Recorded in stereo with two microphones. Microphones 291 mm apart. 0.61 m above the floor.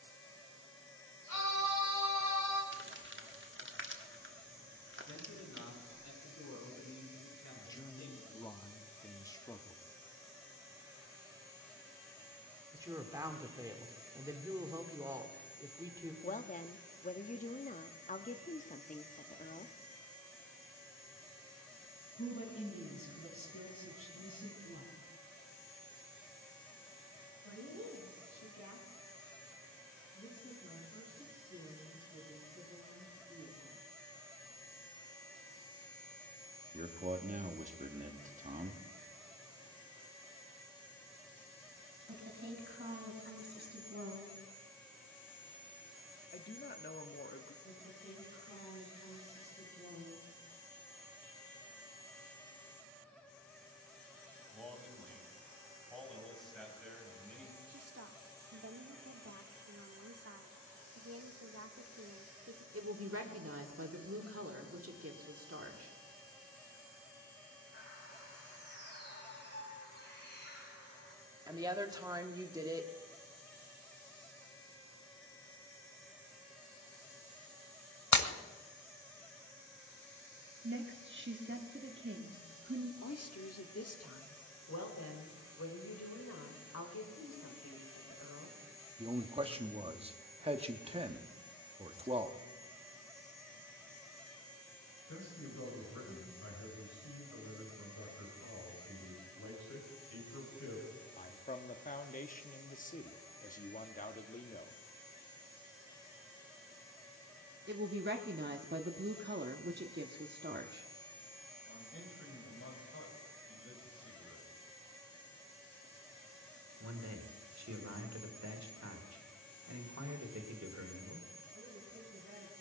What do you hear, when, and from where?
1.3 s a scream: 80° left, 6 m; by 2.6 s 75° left (ahead or behind), 4.5 m
2.7 s crumpling: 40° right (ahead or behind), 1.3 m
5.1 s a man speaking: 70° left (ahead or behind), 7 m
7.5 s a man speaking: 10° left (ahead or behind), 0.6 m
12.7 s a woman speaking: 10° right (ahead or behind), 1.5 m
16.2 s a woman speaking: 25° left (ahead or behind), 0.6 m
22.2 s a woman speaking: 50° left (ahead or behind), 4 m
27.4 s a woman speaking: 70° left (ahead or behind), 6 m
30.1 s a woman speaking: 20° left (ahead or behind), 7.5 m
36.7 s a man speaking: 25° right (ahead or behind), 1.0 m
42.1 s a woman speaking: 35° right (ahead or behind), 4 m
46.3 s a woman speaking: 35° left (ahead or behind), 0.9 m
47.6 s a woman speaking: 25° left (ahead or behind), 6.5 m
54.5 s a man speaking: centre (ahead or behind), 3 m
57.7 s a woman speaking: 55° right (ahead or behind), 1.0 m
62.7 s a woman speaking: 50° right (ahead or behind), 1.8 m
67.7 s a bird: 35° left (ahead or behind), 3 m
71.5 s a woman speaking: 15° right (ahead or behind), 1.0 m
78.1 s breaking glass: 70° left (ahead or behind), 0.9 m
80.6 s a woman speaking: 40° right (ahead or behind), 1.2 m
83.0 s a woman speaking: 55° left (ahead or behind), 1.2 m
84.7 s a woman speaking: 65° left (ahead or behind), 2.5 m
89.0 s a man speaking: 20° right (ahead or behind), 0.8 m
95.1 s a man speaking: 60° left (ahead or behind), 3.5 m
101.2 s a man speaking: 30° left (ahead or behind), 0.8 m
107.7 s a woman speaking: 35° right (ahead or behind), 0.7 m
111.7 s a man speaking: 50° left (ahead or behind), 3 m
116.8 s a man speaking: 65° right (ahead or behind), 2.0 m
121.5 s a woman speaking: 30° right (ahead or behind), 3.5 m